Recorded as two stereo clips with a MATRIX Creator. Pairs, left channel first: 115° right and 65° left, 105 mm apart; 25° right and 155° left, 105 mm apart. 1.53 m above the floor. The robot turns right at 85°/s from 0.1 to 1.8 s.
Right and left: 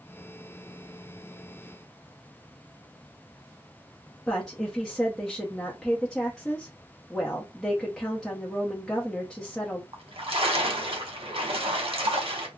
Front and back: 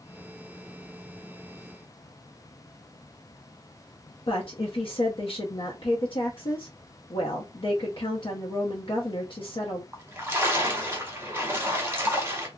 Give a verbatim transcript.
But if he said they should not pay the taxes, well, they could count on the Roman governor to settle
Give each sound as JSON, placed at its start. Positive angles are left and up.
{"t": 4.3, "sound": "a woman speaking", "azimuth_deg": -30, "distance_m": 0.7}
{"t": 9.9, "sound": "a splash", "azimuth_deg": 90, "distance_m": 0.9}